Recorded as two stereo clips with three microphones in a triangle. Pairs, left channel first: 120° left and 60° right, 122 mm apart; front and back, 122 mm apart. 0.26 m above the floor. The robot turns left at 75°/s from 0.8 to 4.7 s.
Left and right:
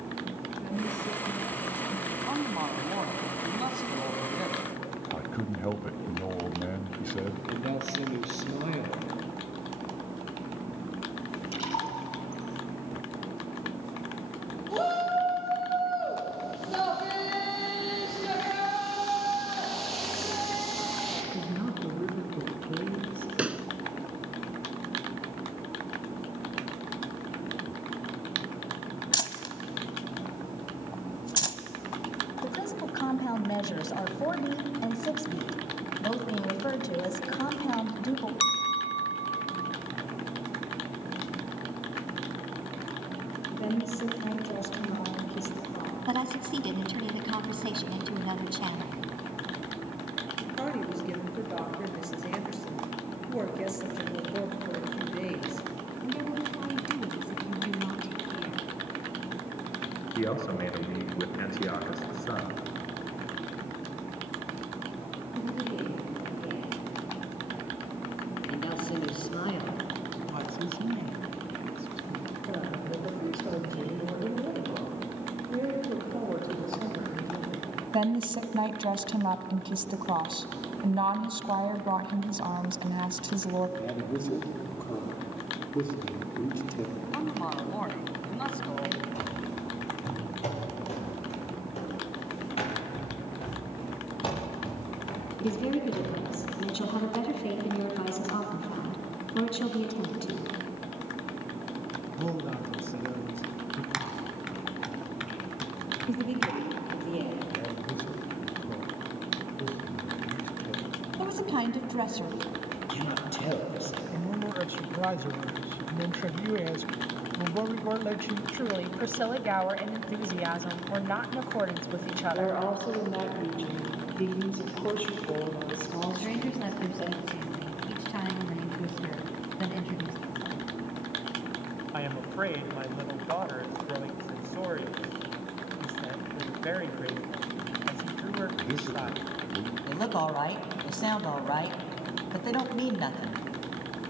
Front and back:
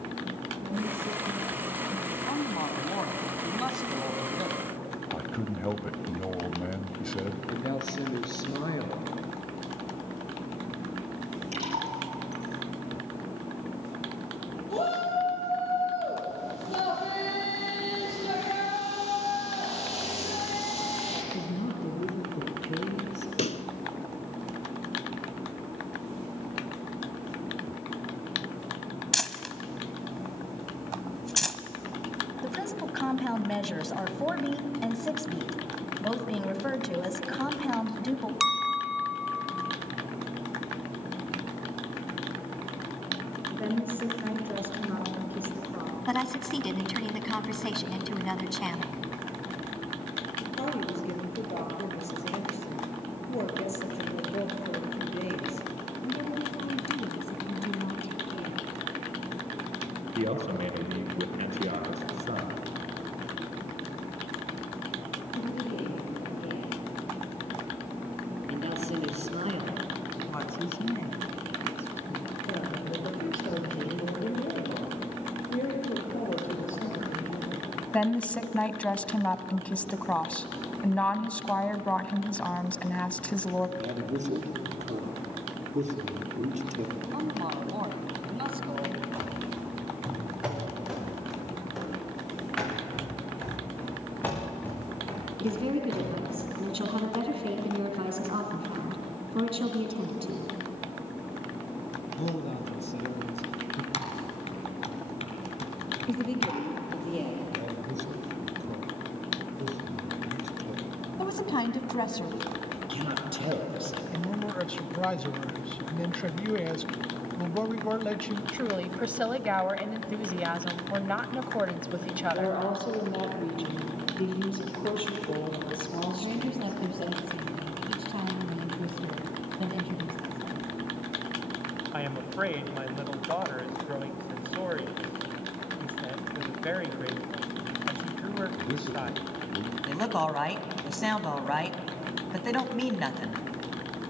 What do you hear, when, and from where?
0.6 s a woman speaking: 140° right, 3 m; by 2.2 s 115° left, 3 m
2.3 s a man speaking: 15° left, 2.5 m; by 4.8 s 165° right, 2.5 m
5.1 s a man speaking: 70° left, 0.9 m
7.5 s a woman speaking: 55° right, 3.5 m
11.5 s a splash: 160° left, 8 m
14.7 s a shout: 35° left, 7.5 m
21.3 s a woman speaking: 10° left, 3 m
23.4 s a pop: 20° left, 0.8 m
29.1 s crumpling: 85° left, 1.0 m
32.4 s a woman speaking: 90° left, 1.7 m
38.4 s a clink: 95° left, 1.5 m
43.6 s a woman speaking: 105° left, 4 m
46.1 s a woman speaking: 85° right, 2 m
50.4 s a woman speaking: 25° left, 4 m
56.0 s a woman speaking: 20° left, 3 m
60.1 s a man speaking: straight behind, 4 m
65.3 s a woman speaking: 20° left, 8.5 m
68.5 s a woman speaking: 160° left, 3.5 m
70.3 s a woman speaking: 65° right, 2.5 m
72.5 s a woman speaking: 5° left, 7.5 m
77.9 s a woman speaking: 75° right, 1.3 m
83.8 s a man speaking: 175° right, 4.5 m
87.1 s a man speaking: 165° right, 2.5 m
89.2 s running footsteps: 110° left, 8 m; by 96.4 s 65° left, 11 m
95.4 s a woman speaking: 150° left, 3 m
102.2 s a man speaking: 10° left, 2 m
103.9 s typing on a keyboard: 25° left, 1.9 m
106.1 s a woman speaking: 70° right, 5.5 m
107.5 s a man speaking: 165° right, 4 m
111.2 s a woman speaking: 35° right, 2 m
112.6 s a man speaking: 145° left, 4.5 m
114.1 s a man speaking: 60° right, 1.0 m
118.5 s a woman speaking: 110° right, 1.1 m
122.3 s a woman speaking: 45° left, 5.5 m
126.1 s a woman speaking: 165° right, 2 m
131.9 s a woman speaking: 115° right, 1.3 m
138.6 s a man speaking: 35° left, 3 m
139.9 s a man speaking: 90° left, 1.9 m